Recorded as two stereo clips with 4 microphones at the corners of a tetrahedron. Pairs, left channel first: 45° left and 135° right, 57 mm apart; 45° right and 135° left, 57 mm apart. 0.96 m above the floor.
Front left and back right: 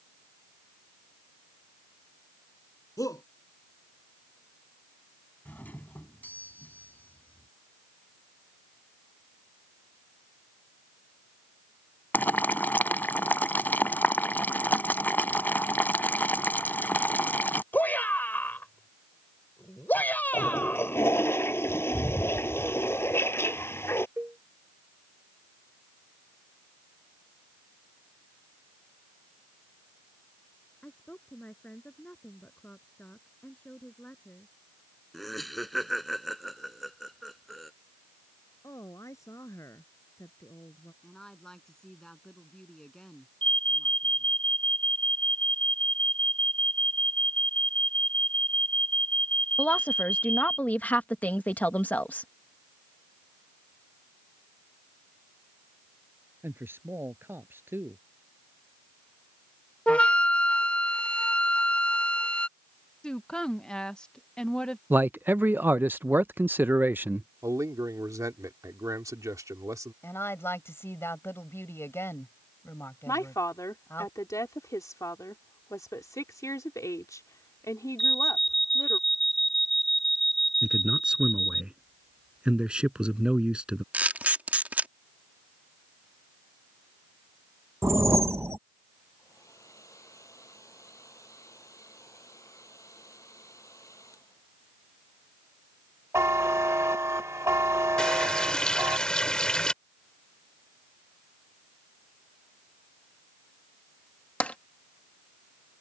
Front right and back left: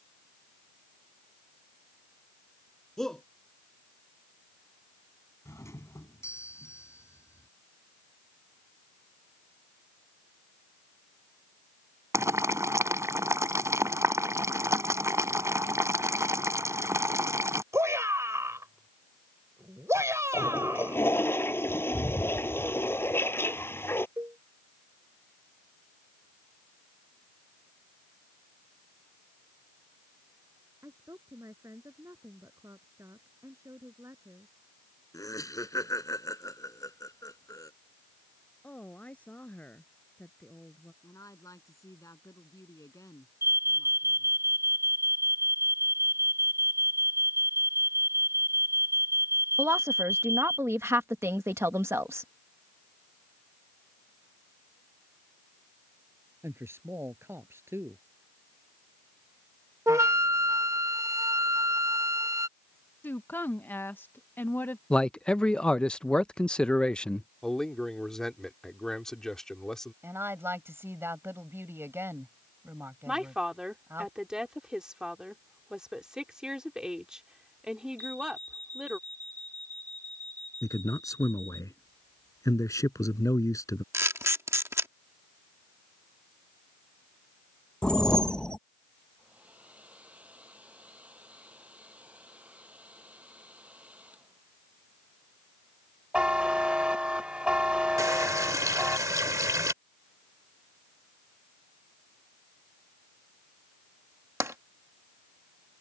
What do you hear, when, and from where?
3.0 s a shout: 35° left
5.5 s a doorbell: 15° right
12.1 s boiling: 100° left
17.7 s a shout: 100° left
20.3 s a toilet flushing: straight ahead
24.2 s a cowbell: 165° left
30.8 s a woman speaking: 110° left
35.1 s laughter: 45° right
38.6 s a woman speaking: 15° left
41.0 s a woman speaking: 35° right
43.4 s an alarm: 110° left
49.6 s a woman speaking: 105° left
56.4 s a man speaking: 175° left
59.9 s a flute: 115° left
63.0 s a woman speaking: 20° right
64.9 s a man speaking: 110° right
67.4 s a man speaking: 125° right
70.0 s a woman speaking: 90° left
73.1 s a woman speaking: 55° left
78.0 s an alarm: 130° left
80.6 s a man speaking: 60° right
83.9 s a camera shutter: 165° left
87.8 s a whoosh: 115° right
89.2 s a hair dryer: 70° left
96.1 s a buzzer: 155° right
98.0 s a running tap: 120° left
104.4 s tapping: 110° left